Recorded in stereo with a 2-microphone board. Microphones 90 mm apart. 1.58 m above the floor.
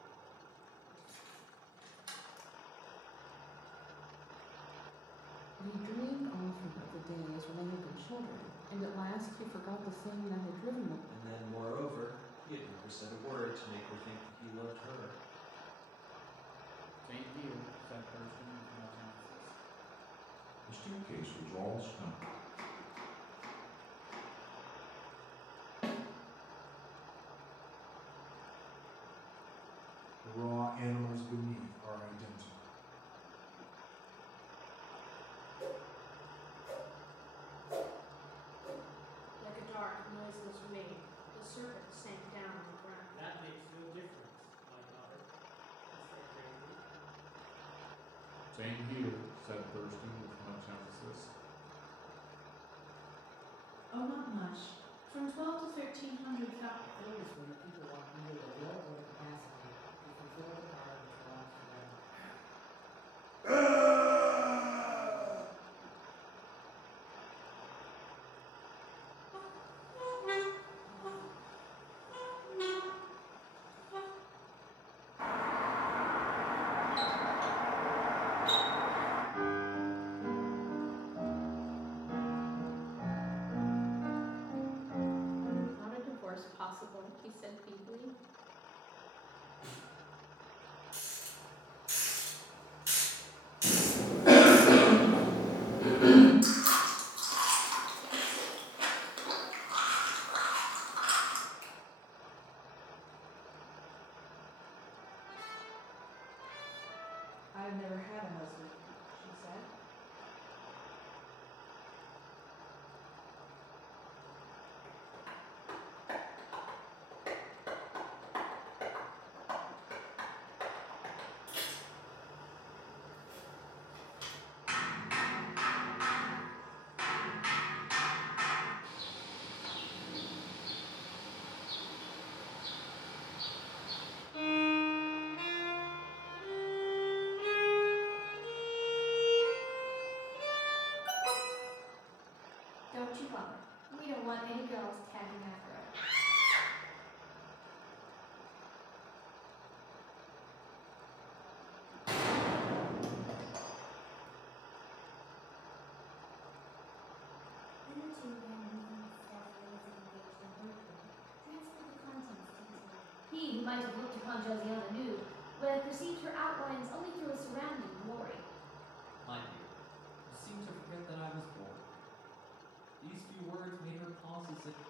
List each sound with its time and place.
1.0 s keys jangling: 70° right (ahead or behind), 1.4 m; by 2.5 s 35° right (ahead or behind), 0.5 m
5.6 s a woman speaking: 40° left (ahead or behind), 0.5 m
11.1 s a man speaking: 70° right (ahead or behind), 1.8 m
17.0 s a man speaking: 20° left (ahead or behind), 0.5 m
20.7 s a man speaking: 20° left (ahead or behind), 0.7 m
22.2 s chopping: 5° right (ahead or behind), 1.2 m
25.8 s a snare drum: 5° left (ahead or behind), 0.7 m
30.2 s a man speaking: 35° right (ahead or behind), 0.6 m
35.6 s a whoosh: 35° right (ahead or behind), 1.0 m
39.4 s a woman speaking: 55° left (ahead or behind), 1.1 m
43.1 s a woman speaking: 85° right, 1.5 m
48.5 s a man speaking: 30° right (ahead or behind), 0.6 m
53.9 s a woman speaking: 70° right (ahead or behind), 1.8 m
56.8 s a man speaking: 70° left (ahead or behind), 1.0 m
62.1 s whispering: 40° right (ahead or behind), 1.2 m
63.4 s a shout: 60° right (ahead or behind), 0.6 m
69.3 s a squeak: 20° left (ahead or behind), 0.5 m
75.2 s a doorbell: 45° right (ahead or behind), 1.2 m
79.3 s a piano: 25° right (ahead or behind), 0.7 m
85.8 s a woman speaking: 15° right (ahead or behind), 0.6 m
89.6 s a snare drum: 15° left (ahead or behind), 1.4 m
90.9 s a rattle: 35° right (ahead or behind), 1.4 m
93.6 s a cough: 45° left (ahead or behind), 0.8 m
96.4 s chewing: 75° right (ahead or behind), 0.7 m
101.6 s a finger snap: 35° right (ahead or behind), 0.8 m
105.0 s a trumpet: 55° right (ahead or behind), 1.6 m
107.5 s a woman speaking: 25° right (ahead or behind), 0.5 m
114.8 s tapping: 60° right (ahead or behind), 1.6 m
121.5 s dishes clattering: 70° right (ahead or behind), 1.8 m
124.7 s hammering: 15° right (ahead or behind), 0.7 m
128.8 s a bird: 40° left (ahead or behind), 1.6 m
134.3 s a violin: 75° left (ahead or behind), 0.5 m
141.1 s an alarm: 50° right (ahead or behind), 0.9 m
142.9 s a woman speaking: 40° left (ahead or behind), 1.0 m
145.9 s a scream: 80° right, 0.9 m
152.1 s a gunshot: 55° right (ahead or behind), 0.6 m
157.8 s a woman speaking: 75° right (ahead or behind), 1.6 m
163.3 s a woman speaking: 15° right (ahead or behind), 0.8 m
169.2 s a man speaking: 65° left (ahead or behind), 1.1 m